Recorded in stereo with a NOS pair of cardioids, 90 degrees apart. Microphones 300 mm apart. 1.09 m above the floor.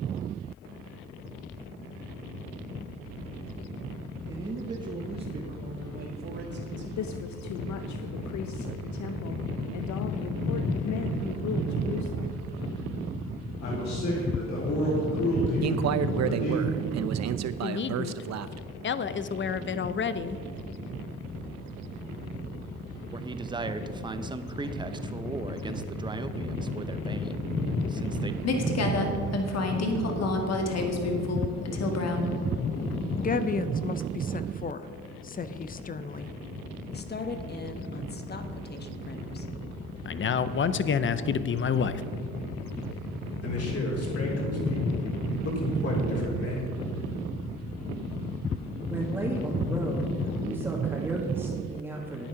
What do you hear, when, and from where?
4.3 s a man speaking: 10° right, 1.3 m; by 6.9 s 50° right, 3 m
7.0 s a woman speaking: 70° left, 0.7 m
13.6 s a man speaking: 65° left, 3 m
15.6 s a man speaking: 60° right, 0.8 m
17.6 s a woman speaking: 40° left, 0.7 m
23.1 s a man speaking: 15° right, 0.9 m
28.4 s a woman speaking: 55° left, 2 m
33.1 s a woman speaking: 30° left, 0.6 m
36.9 s a woman speaking: 35° left, 1.4 m
40.0 s a man speaking: 45° left, 0.7 m
43.4 s a man speaking: 55° left, 4 m
48.9 s a woman speaking: 5° right, 1.8 m